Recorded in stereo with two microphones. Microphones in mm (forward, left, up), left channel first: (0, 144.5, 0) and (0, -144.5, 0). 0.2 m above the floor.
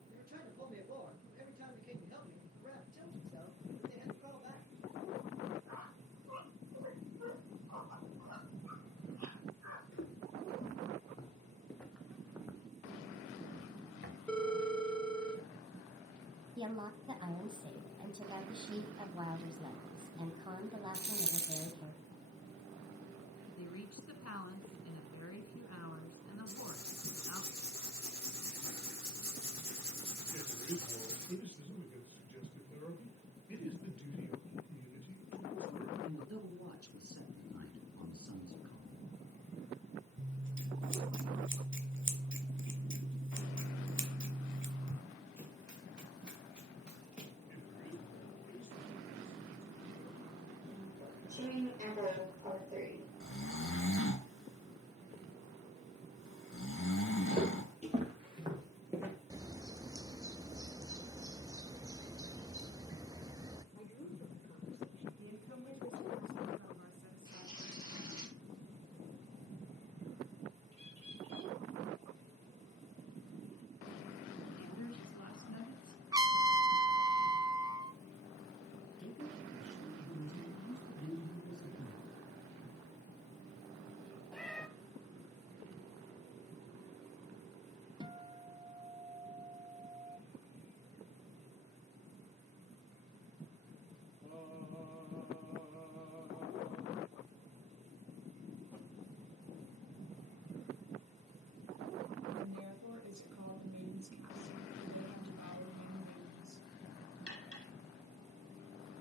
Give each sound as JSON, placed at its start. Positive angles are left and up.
{"t": 0.1, "sound": "a man speaking", "side_deg": -30, "distance_m": 3.5}
{"t": 5.7, "sound": "a squeak", "side_deg": -65, "distance_m": 2.5}
{"t": 9.9, "sound": "footsteps", "side_deg": 40, "distance_m": 1.7}
{"t": 14.3, "sound": "a phone ringing", "side_deg": 5, "distance_m": 1.6}
{"t": 16.6, "sound": "a woman speaking", "side_deg": -15, "distance_m": 1.2}
{"t": 20.9, "sound": "a rattle", "side_deg": -35, "distance_m": 0.5}
{"t": 23.6, "sound": "a woman speaking", "side_deg": 55, "distance_m": 1.7}
{"t": 26.5, "sound": "writing", "side_deg": -35, "distance_m": 6.5}
{"t": 30.3, "sound": "a man speaking", "side_deg": 5, "distance_m": 5.0}
{"t": 36.0, "sound": "a man speaking", "side_deg": -50, "distance_m": 2.5}
{"t": 40.2, "sound": "scissors", "side_deg": -40, "distance_m": 1.6}
{"t": 45.4, "sound": "running footsteps", "side_deg": -5, "distance_m": 7.0}
{"t": 47.5, "sound": "a man speaking", "side_deg": 45, "distance_m": 4.0}
{"t": 50.7, "sound": "chewing", "side_deg": -25, "distance_m": 3.5}
{"t": 53.2, "sound": "snoring", "side_deg": 45, "distance_m": 1.6}
{"t": 57.3, "sound": "footsteps", "side_deg": -30, "distance_m": 3.0}
{"t": 59.3, "sound": "a bird", "side_deg": -15, "distance_m": 0.5}
{"t": 63.7, "sound": "a woman speaking", "side_deg": 20, "distance_m": 4.0}
{"t": 65.2, "sound": "a woman speaking", "side_deg": -45, "distance_m": 2.5}
{"t": 67.2, "sound": "tearing paper", "side_deg": -15, "distance_m": 4.5}
{"t": 70.7, "sound": "a bird", "side_deg": -20, "distance_m": 2.5}
{"t": 74.5, "sound": "a woman speaking", "side_deg": 60, "distance_m": 2.0}
{"t": 76.1, "sound": "a trumpet", "side_deg": -15, "distance_m": 0.6}
{"t": 79.0, "sound": "a man speaking", "side_deg": 20, "distance_m": 4.0}
{"t": 84.3, "sound": "a cat meowing", "side_deg": 5, "distance_m": 0.7}
{"t": 88.0, "sound": "a guitar", "side_deg": -15, "distance_m": 0.7}
{"t": 94.2, "sound": "singing", "side_deg": -30, "distance_m": 7.0}
{"t": 98.7, "sound": "a whoosh", "side_deg": -5, "distance_m": 6.5}
{"t": 102.4, "sound": "a woman speaking", "side_deg": -70, "distance_m": 3.0}
{"t": 107.3, "sound": "cutlery clinking", "side_deg": 50, "distance_m": 1.7}